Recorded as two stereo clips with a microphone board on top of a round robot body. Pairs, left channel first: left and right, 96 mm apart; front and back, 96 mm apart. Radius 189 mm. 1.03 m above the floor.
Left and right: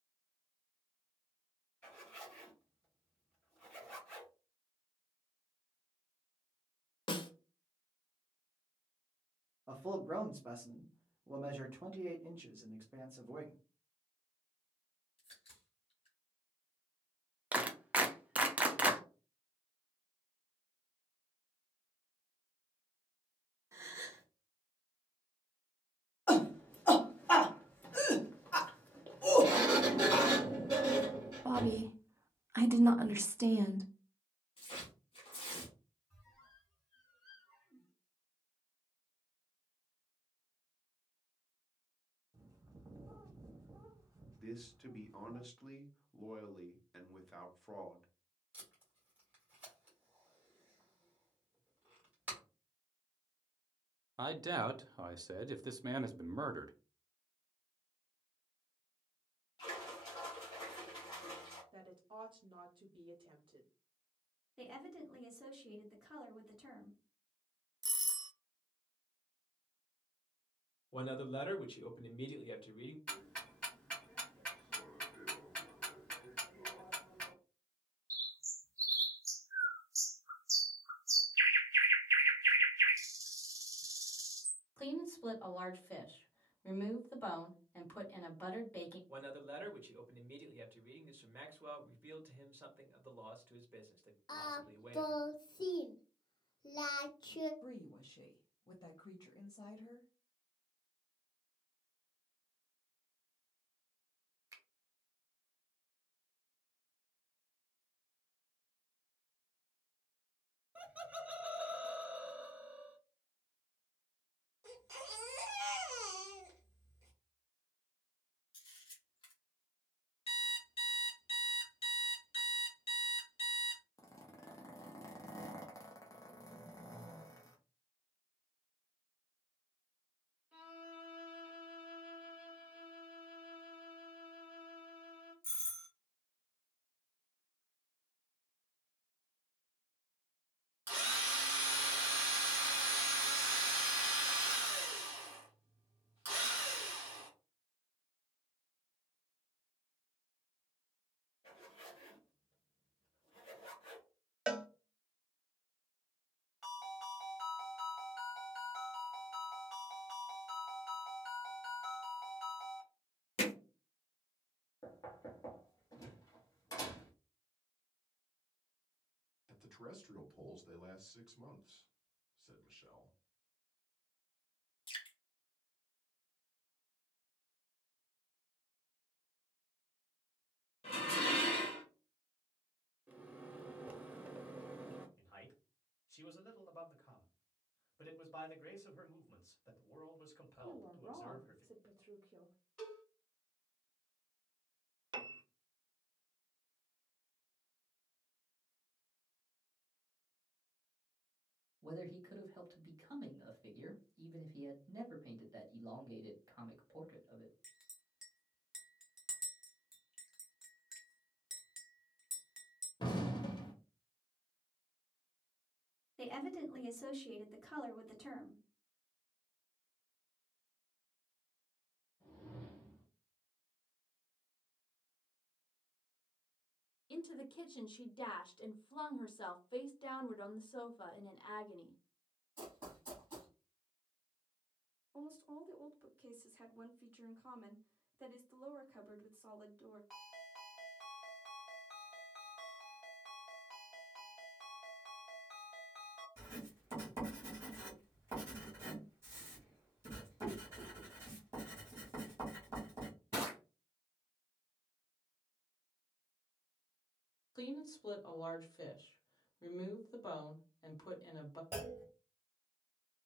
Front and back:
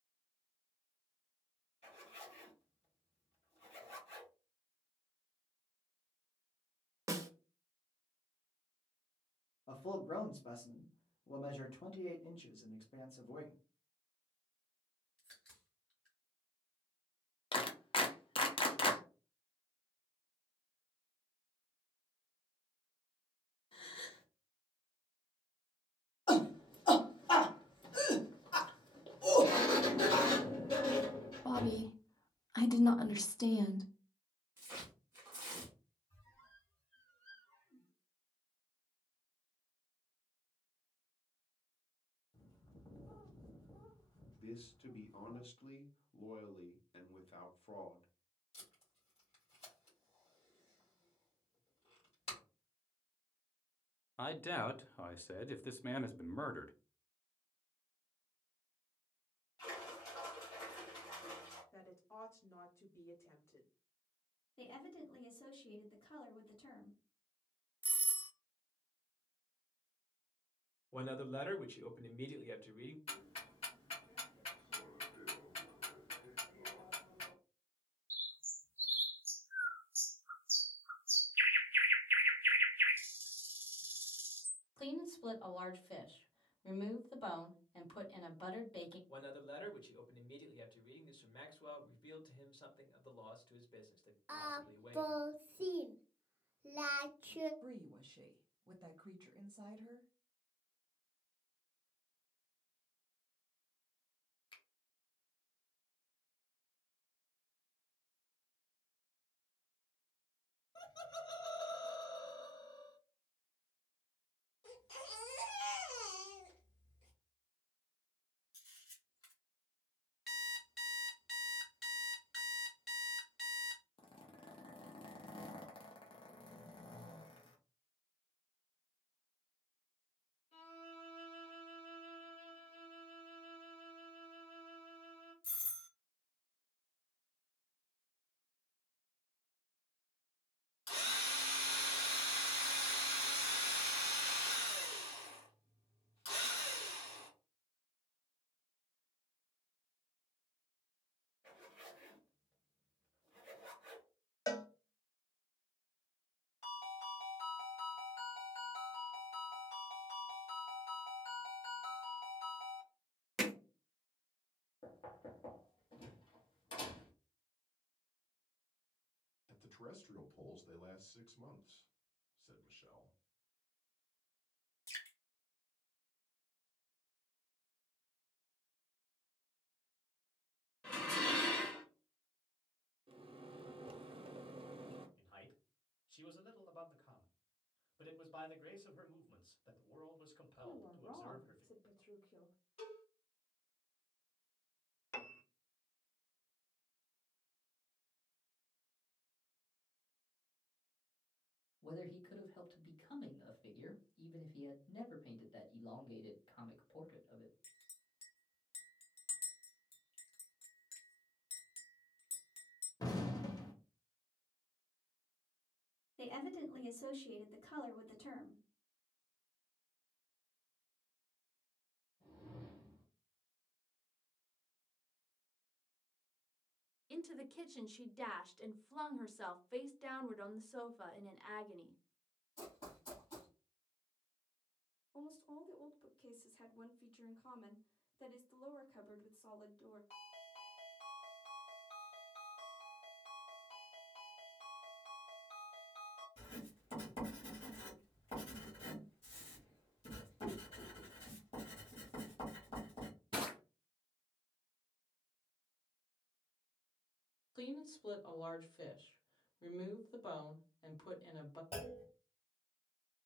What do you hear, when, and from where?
1.8 s a zipper: 15° left, 2 m
7.1 s a snare drum: 120° left, 0.5 m
9.7 s a man speaking: 20° right, 0.6 m
15.2 s a crack: 85° left, 1.1 m
17.5 s a clap: 15° right, 0.7 m
23.7 s a gasp: 30° right, 0.7 m
26.3 s a shout: 20° left, 1.3 m
29.4 s a sliding door: 35° right, 1.5 m
31.4 s a woman speaking: 35° right, 0.7 m
34.6 s tearing paper: 110° left, 0.8 m
36.1 s a squeak: 10° left, 2.0 m
42.3 s a bird: 40° right, 1.2 m
44.4 s a man speaking: 5° left, 0.9 m
48.5 s tape being pulled: 15° right, 1.7 m
54.2 s a man speaking: 60° right, 0.6 m
59.6 s a splash: 50° left, 0.6 m
61.7 s a woman speaking: 60° right, 0.7 m
64.6 s a woman speaking: 5° right, 1.2 m
67.8 s a doorbell: 115° right, 0.6 m
70.9 s a man speaking: 70° left, 1.0 m
73.1 s ticking: 10° left, 2 m
78.1 s a bird: 125° right, 0.7 m
84.8 s a woman speaking: 20° left, 1.5 m
89.1 s a man speaking: 25° right, 1.2 m
94.3 s singing: 115° left, 0.6 m
97.6 s a woman speaking: 125° left, 0.6 m
104.5 s a finger snap: 30° right, 0.7 m
110.8 s laughter: 20° right, 0.8 m
114.6 s a baby crying: 30° right, 1.2 m
118.5 s a camera shutter: 50° left, 0.9 m
120.3 s an alarm clock: 90° left, 0.9 m
124.0 s a zipper: 30° left, 0.6 m
130.5 s a violin: 10° right, 0.8 m
135.4 s a doorbell: 25° left, 1.4 m
140.9 s a drill: 20° right, 1.3 m
151.4 s a zipper: 90° left, 0.8 m
154.5 s a cowbell: 15° right, 0.6 m
156.6 s a ringtone: straight ahead, 1.9 m
163.4 s hammering: 90° left, 0.7 m
164.8 s knocking: 35° left, 0.8 m
169.5 s a man speaking: 5° right, 1.9 m
174.9 s dripping: 60° left, 0.9 m
180.8 s dishes clattering: 80° left, 1.0 m
183.1 s a microwave: 165° right, 0.5 m
185.2 s a man speaking: 30° left, 1.4 m
190.6 s a woman speaking: 35° right, 0.8 m
192.8 s a cowbell: 10° left, 1.6 m
195.1 s a piano: 60° right, 0.6 m
201.8 s a man speaking: 35° right, 1.2 m
207.6 s a clink: 5° right, 0.8 m
213.0 s an explosion: 50° left, 0.8 m
216.2 s a woman speaking: straight ahead, 1.7 m
222.2 s a whoosh: 25° left, 0.7 m
227.1 s a woman speaking: 90° left, 0.8 m
232.6 s running footsteps: 30° right, 1.7 m
235.1 s a woman speaking: 20° right, 1.5 m
240.1 s a ringtone: straight ahead, 1.2 m
246.4 s writing: 25° right, 1.6 m
253.3 s crushing: 155° left, 0.9 m
257.6 s a woman speaking: 40° left, 1.1 m
261.7 s a clunk: 25° right, 1.1 m